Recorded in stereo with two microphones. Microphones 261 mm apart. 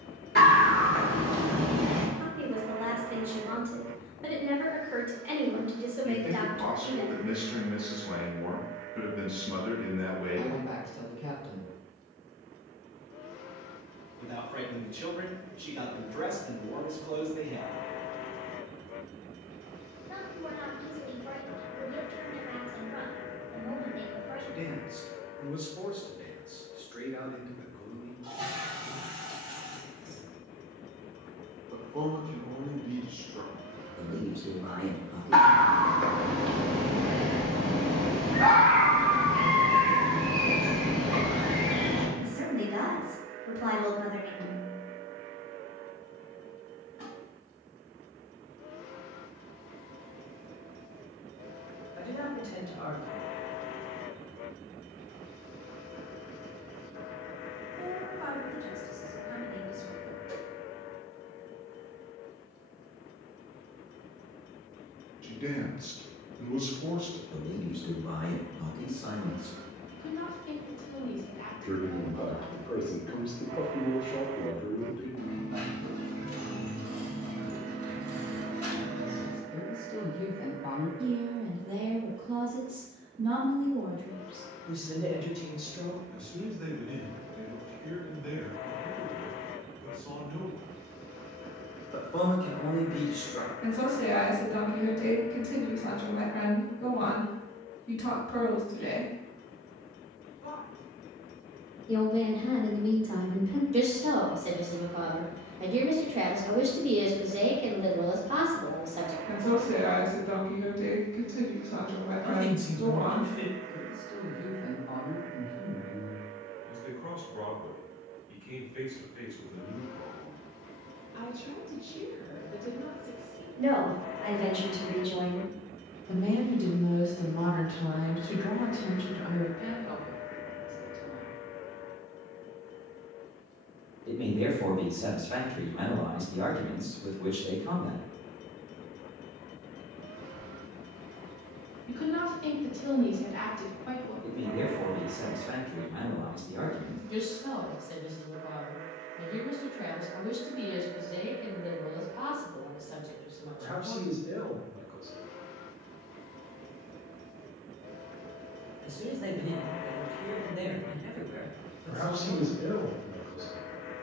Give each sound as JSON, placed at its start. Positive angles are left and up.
{"t": 0.3, "sound": "a scream", "side_deg": 40, "distance_m": 1.2}
{"t": 2.2, "sound": "a woman speaking", "side_deg": -5, "distance_m": 1.0}
{"t": 6.0, "sound": "a man speaking", "side_deg": -5, "distance_m": 1.1}
{"t": 10.4, "sound": "a man speaking", "side_deg": 25, "distance_m": 0.9}
{"t": 14.2, "sound": "a man speaking", "side_deg": 10, "distance_m": 1.7}
{"t": 20.1, "sound": "a woman speaking", "side_deg": -5, "distance_m": 1.5}
{"t": 24.4, "sound": "a man speaking", "side_deg": 5, "distance_m": 0.8}
{"t": 28.2, "sound": "a toilet flushing", "side_deg": -15, "distance_m": 0.7}
{"t": 31.7, "sound": "a man speaking", "side_deg": -20, "distance_m": 0.7}
{"t": 34.0, "sound": "a man speaking", "side_deg": -10, "distance_m": 1.5}
{"t": 35.3, "sound": "a scream", "side_deg": 0, "distance_m": 1.0}
{"t": 42.2, "sound": "a woman speaking", "side_deg": 30, "distance_m": 1.8}
{"t": 44.4, "sound": "a snare drum", "side_deg": -5, "distance_m": 1.8}
{"t": 47.0, "sound": "a splash", "side_deg": -25, "distance_m": 1.3}
{"t": 52.0, "sound": "a man speaking", "side_deg": 35, "distance_m": 1.2}
{"t": 57.8, "sound": "a woman speaking", "side_deg": -10, "distance_m": 1.2}
{"t": 60.3, "sound": "a whoosh", "side_deg": -15, "distance_m": 1.8}
{"t": 65.2, "sound": "a man speaking", "side_deg": 30, "distance_m": 1.0}
{"t": 67.3, "sound": "a man speaking", "side_deg": 5, "distance_m": 0.8}
{"t": 69.9, "sound": "a woman speaking", "side_deg": 30, "distance_m": 1.2}
{"t": 71.6, "sound": "a man speaking", "side_deg": 20, "distance_m": 1.0}
{"t": 75.2, "sound": "a dropped coin", "side_deg": -65, "distance_m": 0.6}
{"t": 79.5, "sound": "a man speaking", "side_deg": 20, "distance_m": 1.1}
{"t": 81.0, "sound": "a woman speaking", "side_deg": -20, "distance_m": 0.7}
{"t": 84.7, "sound": "a woman speaking", "side_deg": 20, "distance_m": 0.9}
{"t": 86.1, "sound": "a man speaking", "side_deg": 5, "distance_m": 1.1}
{"t": 91.9, "sound": "a man speaking", "side_deg": 25, "distance_m": 1.0}
{"t": 93.6, "sound": "a woman speaking", "side_deg": 45, "distance_m": 1.8}
{"t": 100.4, "sound": "a woman speaking", "side_deg": 30, "distance_m": 1.2}
{"t": 101.9, "sound": "a woman speaking", "side_deg": 20, "distance_m": 0.7}
{"t": 103.7, "sound": "a woman speaking", "side_deg": -25, "distance_m": 0.8}
{"t": 109.3, "sound": "a woman speaking", "side_deg": 40, "distance_m": 1.1}
{"t": 112.2, "sound": "a man speaking", "side_deg": 45, "distance_m": 1.5}
{"t": 113.7, "sound": "a man speaking", "side_deg": 35, "distance_m": 1.5}
{"t": 116.7, "sound": "a man speaking", "side_deg": 25, "distance_m": 1.7}
{"t": 121.1, "sound": "a woman speaking", "side_deg": 50, "distance_m": 1.3}
{"t": 123.6, "sound": "a woman speaking", "side_deg": 0, "distance_m": 1.7}
{"t": 126.1, "sound": "a woman speaking", "side_deg": 30, "distance_m": 1.0}
{"t": 129.6, "sound": "a woman speaking", "side_deg": -30, "distance_m": 0.9}
{"t": 134.1, "sound": "a man speaking", "side_deg": -25, "distance_m": 1.1}
{"t": 140.4, "sound": "writing", "side_deg": 40, "distance_m": 1.9}
{"t": 141.9, "sound": "a woman speaking", "side_deg": 40, "distance_m": 1.4}
{"t": 144.2, "sound": "a man speaking", "side_deg": -5, "distance_m": 0.9}
{"t": 147.1, "sound": "a woman speaking", "side_deg": 20, "distance_m": 1.7}
{"t": 153.6, "sound": "a man speaking", "side_deg": -15, "distance_m": 1.6}
{"t": 158.8, "sound": "a man speaking", "side_deg": -10, "distance_m": 1.0}
{"t": 161.9, "sound": "a man speaking", "side_deg": 30, "distance_m": 1.4}